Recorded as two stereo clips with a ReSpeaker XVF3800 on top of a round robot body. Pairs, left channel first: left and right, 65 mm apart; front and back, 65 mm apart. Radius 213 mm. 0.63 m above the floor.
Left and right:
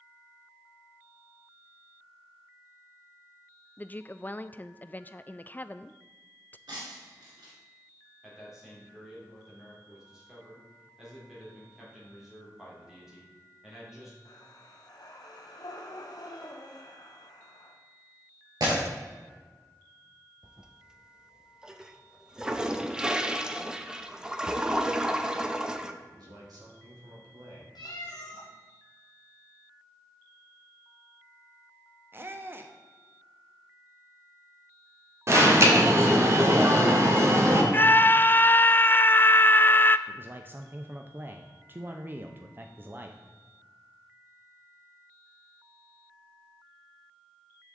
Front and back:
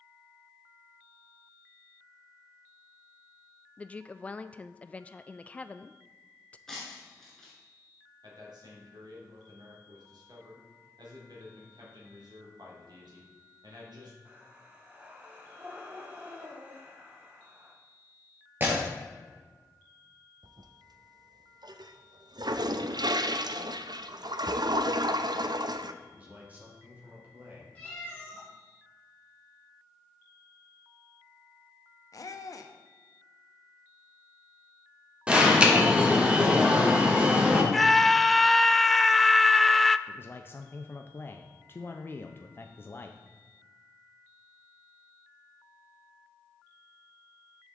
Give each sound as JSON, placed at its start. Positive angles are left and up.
{"t": 3.8, "sound": "a woman speaking", "azimuth_deg": 50, "distance_m": 0.5}
{"t": 6.7, "sound": "breaking glass", "azimuth_deg": -80, "distance_m": 1.3}
{"t": 8.2, "sound": "a man speaking", "azimuth_deg": -175, "distance_m": 2.5}
{"t": 14.2, "sound": "breathing", "azimuth_deg": 110, "distance_m": 0.9}
{"t": 18.6, "sound": "breaking glass", "azimuth_deg": -120, "distance_m": 2.0}
{"t": 20.4, "sound": "a toilet flushing", "azimuth_deg": -170, "distance_m": 0.5}
{"t": 26.0, "sound": "a man speaking", "azimuth_deg": -110, "distance_m": 3.0}
{"t": 27.8, "sound": "a cat meowing", "azimuth_deg": 75, "distance_m": 0.9}
{"t": 32.1, "sound": "a squeak", "azimuth_deg": -35, "distance_m": 0.8}
{"t": 35.3, "sound": "an alarm", "azimuth_deg": -110, "distance_m": 1.7}
{"t": 37.7, "sound": "a scream", "azimuth_deg": 85, "distance_m": 0.5}
{"t": 40.1, "sound": "a man speaking", "azimuth_deg": -45, "distance_m": 0.8}